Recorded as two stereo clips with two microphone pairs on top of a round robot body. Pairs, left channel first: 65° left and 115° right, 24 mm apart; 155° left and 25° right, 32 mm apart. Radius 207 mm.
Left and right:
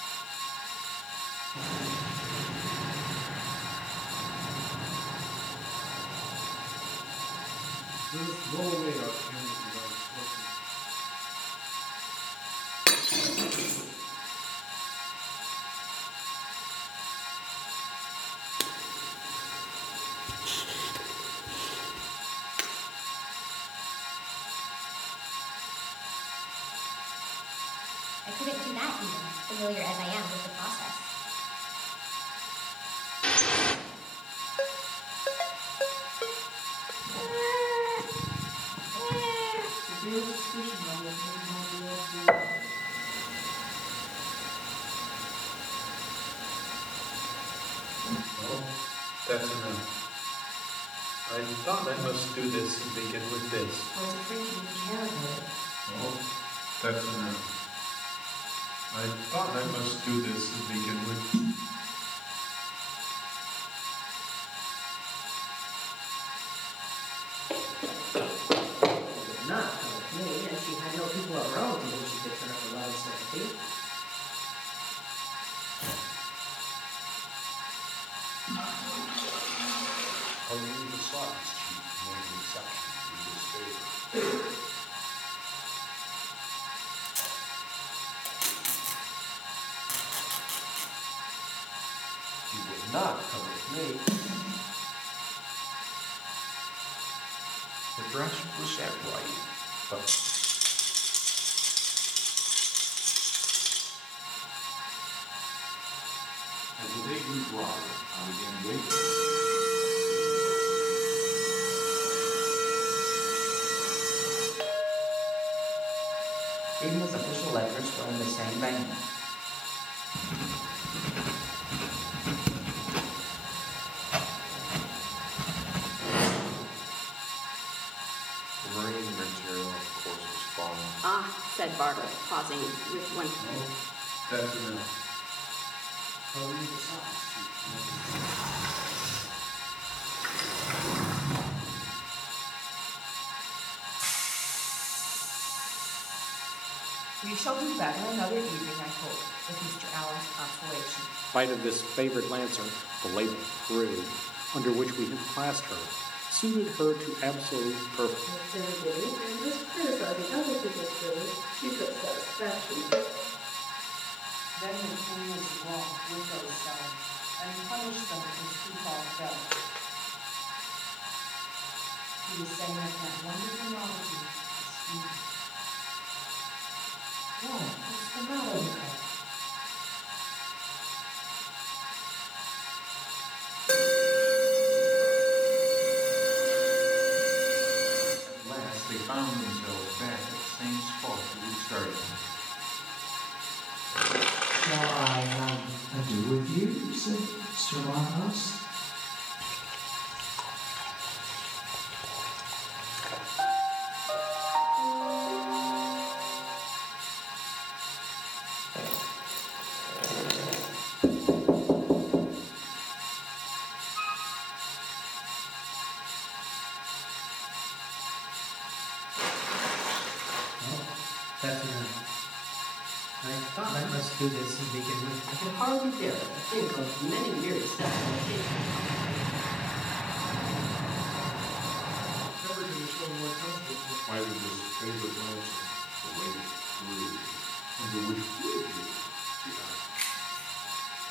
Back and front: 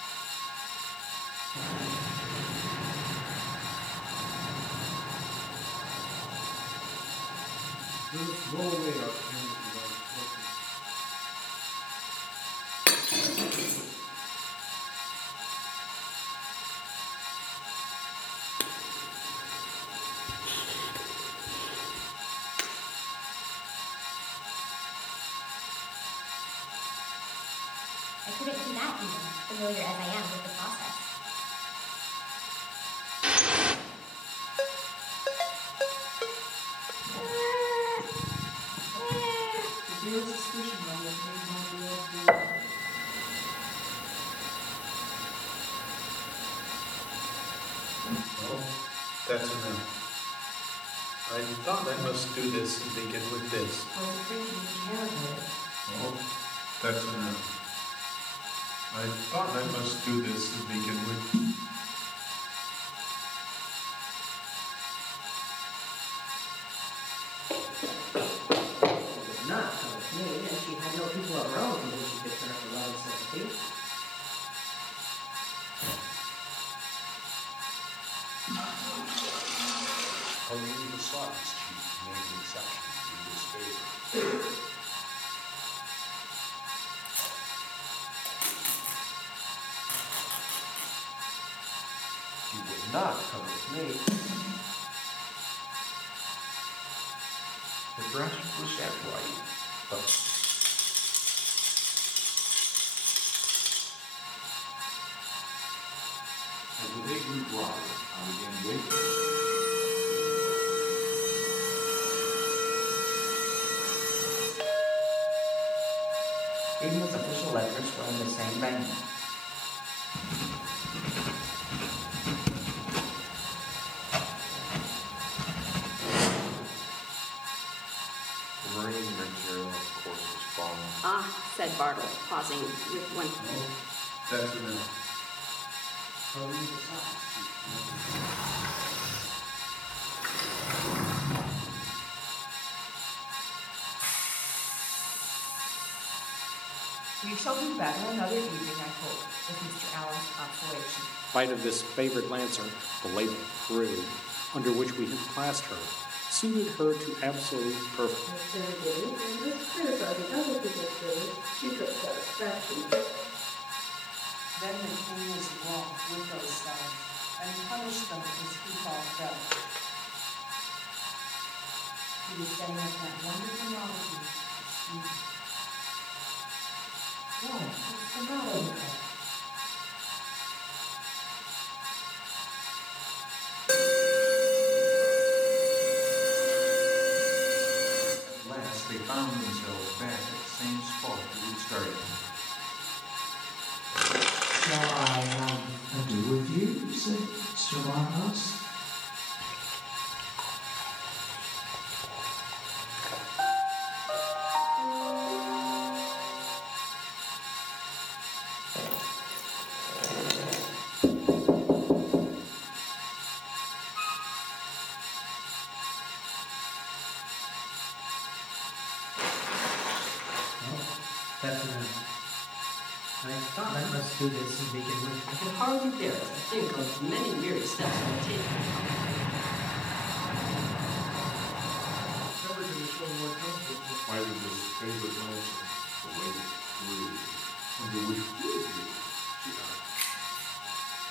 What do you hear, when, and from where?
1.5 s an explosion: 140° left, 2.5 m
8.1 s a man speaking: 135° left, 6 m
12.9 s breaking glass: 120° left, 6.5 m
18.6 s writing: 165° left, 0.8 m
22.6 s breaking glass: 150° right, 2 m
28.2 s a woman speaking: 165° right, 3 m
33.2 s dripping: 30° left, 1.1 m
34.6 s a ringtone: 80° left, 0.9 m
37.0 s a cat meowing: 165° right, 0.8 m
39.9 s a woman speaking: 70° left, 7 m
42.3 s a piano: 10° left, 0.6 m
48.4 s a man speaking: 130° right, 3 m
54.0 s a woman speaking: 165° left, 5 m
55.9 s a man speaking: 100° left, 4 m
61.3 s a snare drum: 160° right, 3.5 m
67.5 s running footsteps: straight behind, 7 m; by 69.0 s 170° left, 7 m
69.1 s a man speaking: 135° left, 7.5 m
75.8 s tearing paper: 140° left, 2 m
78.5 s a toilet flushing: 70° left, 3 m
80.5 s a man speaking: 100° right, 2.5 m
84.1 s a cough: 115° left, 7.5 m
87.0 s tape being pulled: 160° left, 2.5 m
92.5 s a man speaking: 60° left, 3 m
94.1 s a snare drum: 140° right, 1.8 m
98.0 s a man speaking: straight behind, 3 m
100.1 s a rattle: 130° left, 3 m
106.8 s a man speaking: 145° left, 5.5 m
108.9 s an alarm: 175° right, 4.5 m
114.6 s a clink: 90° right, 1.7 m
116.8 s a man speaking: 115° left, 4 m
120.2 s writing: 145° right, 1.3 m
126.0 s a whoosh: 85° left, 7.5 m
128.6 s a man speaking: 145° left, 2.5 m
131.0 s a woman speaking: 105° right, 2.5 m
133.4 s a man speaking: 95° left, 6 m
136.3 s a man speaking: straight behind, 4.5 m
137.7 s a sliding door: 165° right, 4.5 m
144.0 s a hiss: 145° left, 1.9 m
147.2 s a woman speaking: 155° right, 3 m
151.3 s a man speaking: 100° right, 1.3 m
158.3 s a woman speaking: 145° left, 7.5 m
162.9 s a cowbell: 160° right, 1.0 m
164.5 s a woman speaking: 80° left, 3.5 m
169.5 s a dropped coin: 105° left, 1.0 m
172.3 s a woman speaking: 130° left, 4 m
177.4 s a woman speaking: 170° left, 4.5 m
183.7 s an alarm: 100° left, 4 m
188.2 s a man speaking: 120° right, 3 m
192.0 s crumpling: 70° left, 2.5 m
194.6 s a woman speaking: 110° left, 5 m
199.4 s chewing: 150° left, 1.0 m
203.4 s a piano: 125° right, 3 m
208.8 s dripping: 95° left, 2.5 m
211.0 s knocking: 5° left, 0.6 m
213.9 s a flute: straight behind, 7 m
219.2 s crumpling: 110° left, 7 m
220.6 s a man speaking: 170° right, 3.5 m
225.3 s a man speaking: 75° left, 4 m
227.8 s an explosion: 135° left, 1.2 m
232.4 s a man speaking: 170° left, 5 m
234.1 s a man speaking: 110° left, 3.5 m
238.4 s a man speaking: 65° left, 5.5 m
239.9 s keys jangling: 115° left, 3.5 m